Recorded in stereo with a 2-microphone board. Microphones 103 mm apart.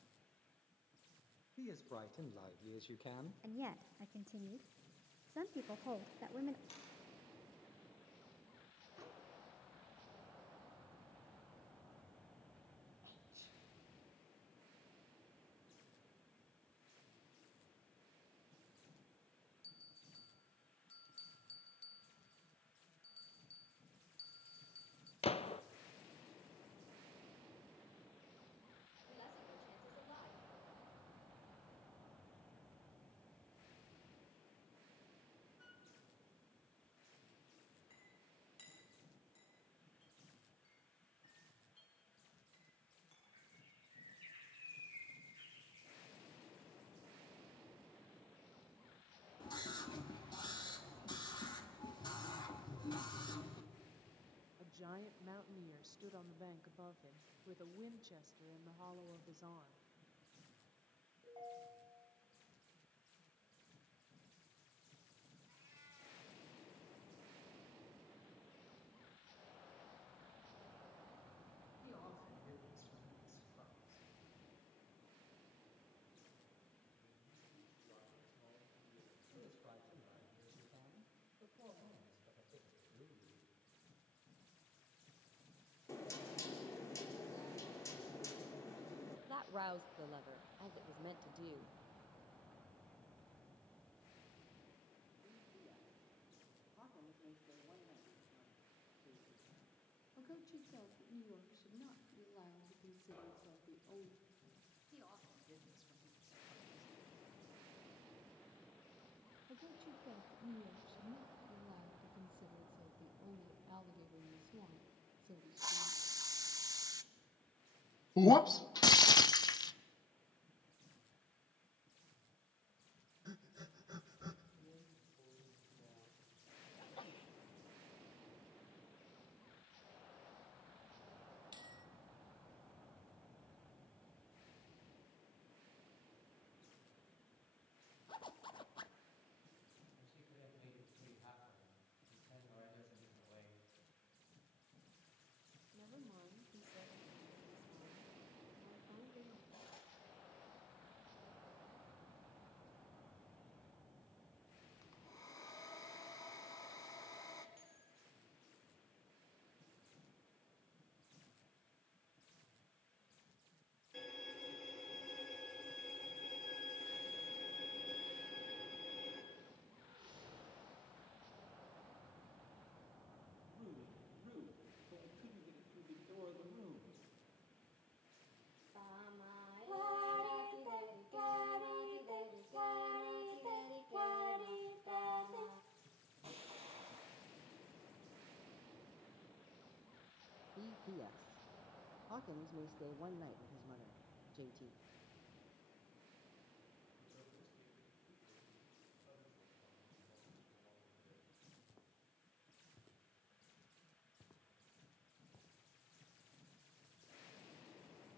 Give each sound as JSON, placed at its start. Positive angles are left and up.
{"t": 1.6, "sound": "a man speaking", "side_deg": 25, "distance_m": 1.2}
{"t": 3.4, "sound": "a woman speaking", "side_deg": -25, "distance_m": 0.6}
{"t": 6.7, "sound": "a camera shutter", "side_deg": 75, "distance_m": 5.5}
{"t": 9.0, "sound": "a microwave", "side_deg": -35, "distance_m": 2.0}
{"t": 13.0, "sound": "whispering", "side_deg": -25, "distance_m": 0.7}
{"t": 19.6, "sound": "a bell", "side_deg": 70, "distance_m": 0.6}
{"t": 25.2, "sound": "a gunshot", "side_deg": 75, "distance_m": 0.6}
{"t": 29.1, "sound": "a woman speaking", "side_deg": 85, "distance_m": 3.0}
{"t": 35.6, "sound": "a flute", "side_deg": -10, "distance_m": 3.0}
{"t": 37.9, "sound": "a clink", "side_deg": 80, "distance_m": 8.5}
{"t": 43.3, "sound": "a bird", "side_deg": -60, "distance_m": 6.0}
{"t": 49.4, "sound": "a scream", "side_deg": 45, "distance_m": 2.5}
{"t": 54.6, "sound": "a woman speaking", "side_deg": -40, "distance_m": 0.9}
{"t": 61.2, "sound": "a ringtone", "side_deg": -55, "distance_m": 4.0}
{"t": 65.5, "sound": "a cat meowing", "side_deg": -30, "distance_m": 3.5}
{"t": 71.8, "sound": "a woman speaking", "side_deg": 25, "distance_m": 7.0}
{"t": 77.0, "sound": "a man speaking", "side_deg": 65, "distance_m": 6.5}
{"t": 79.3, "sound": "a man speaking", "side_deg": -60, "distance_m": 7.0}
{"t": 85.9, "sound": "knocking", "side_deg": 30, "distance_m": 3.0}
{"t": 89.3, "sound": "a woman speaking", "side_deg": -50, "distance_m": 0.7}
{"t": 95.2, "sound": "a man speaking", "side_deg": 0, "distance_m": 3.0}
{"t": 100.2, "sound": "a woman speaking", "side_deg": 35, "distance_m": 2.5}
{"t": 103.1, "sound": "knocking", "side_deg": 20, "distance_m": 6.5}
{"t": 104.9, "sound": "a woman speaking", "side_deg": 0, "distance_m": 3.5}
{"t": 109.5, "sound": "a woman speaking", "side_deg": -50, "distance_m": 1.8}
{"t": 115.6, "sound": "a hiss", "side_deg": -35, "distance_m": 0.6}
{"t": 118.2, "sound": "breaking glass", "side_deg": 40, "distance_m": 0.5}
{"t": 123.2, "sound": "breathing", "side_deg": -40, "distance_m": 1.0}
{"t": 124.6, "sound": "a drawer", "side_deg": 55, "distance_m": 2.5}
{"t": 126.8, "sound": "a sneeze", "side_deg": 60, "distance_m": 0.5}
{"t": 131.5, "sound": "a bell", "side_deg": -45, "distance_m": 0.8}
{"t": 138.1, "sound": "a zipper", "side_deg": 50, "distance_m": 0.7}
{"t": 140.0, "sound": "a man speaking", "side_deg": 75, "distance_m": 7.0}
{"t": 145.7, "sound": "a woman speaking", "side_deg": -70, "distance_m": 1.6}
{"t": 149.5, "sound": "cutlery clinking", "side_deg": 55, "distance_m": 5.0}
{"t": 154.8, "sound": "a hair dryer", "side_deg": 35, "distance_m": 1.7}
{"t": 157.6, "sound": "a bell", "side_deg": -70, "distance_m": 5.0}
{"t": 163.9, "sound": "a violin", "side_deg": 5, "distance_m": 6.5}
{"t": 169.8, "sound": "a whoosh", "side_deg": -50, "distance_m": 2.5}
{"t": 173.3, "sound": "a man speaking", "side_deg": -75, "distance_m": 3.0}
{"t": 178.8, "sound": "singing", "side_deg": -60, "distance_m": 0.6}
{"t": 186.2, "sound": "an explosion", "side_deg": -80, "distance_m": 4.0}
{"t": 190.6, "sound": "a man speaking", "side_deg": -50, "distance_m": 0.6}
{"t": 197.0, "sound": "a man speaking", "side_deg": 65, "distance_m": 5.5}
{"t": 201.7, "sound": "footsteps", "side_deg": 10, "distance_m": 2.5}